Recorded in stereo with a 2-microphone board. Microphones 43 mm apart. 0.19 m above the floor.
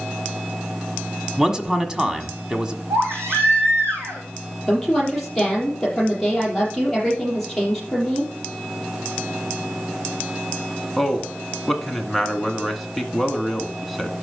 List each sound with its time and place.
1.4 s a man speaking: 15° right (ahead or behind), 1.3 m
2.9 s a baby crying: 60° right (ahead or behind), 5 m
4.7 s a woman speaking: 5° left (ahead or behind), 4.5 m
11.0 s a man speaking: centre (ahead or behind), 1.4 m